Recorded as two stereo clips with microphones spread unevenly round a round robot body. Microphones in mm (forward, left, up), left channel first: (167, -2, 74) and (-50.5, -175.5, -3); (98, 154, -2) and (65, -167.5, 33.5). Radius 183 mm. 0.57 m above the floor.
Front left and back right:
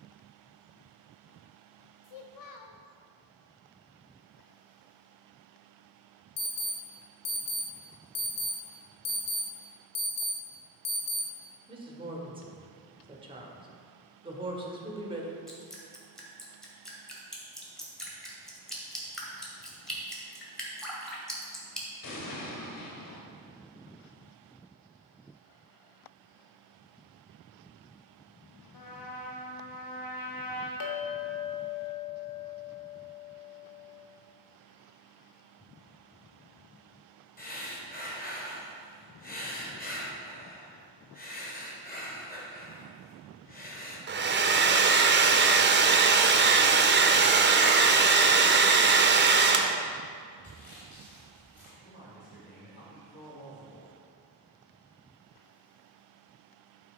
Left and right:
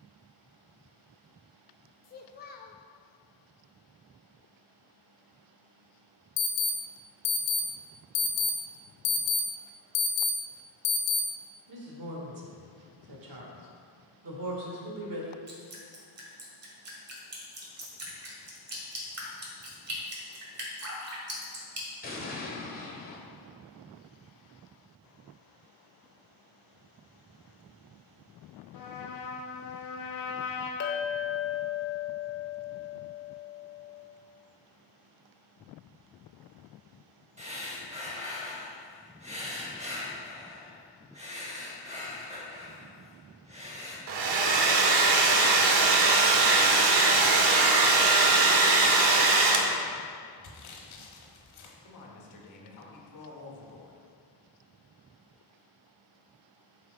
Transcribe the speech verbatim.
Missus Morganson, said Charles, the horses will be ready.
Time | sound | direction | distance
2.0 | a child speaking | 30° left | 0.5 m
6.4 | an alarm | 105° left | 0.8 m
11.7 | a woman speaking | 75° right | 1.7 m
15.5 | dripping | 50° right | 2.0 m
22.0 | an explosion | 25° left | 1.7 m
28.7 | a trumpet | 75° left | 1.3 m
30.8 | a clink | 30° left | 1.2 m
37.4 | breathing | 25° right | 1.9 m
44.1 | a hair dryer | 90° right | 0.8 m
50.4 | sawing | 110° left | 1.4 m
51.8 | a man speaking | 105° left | 1.6 m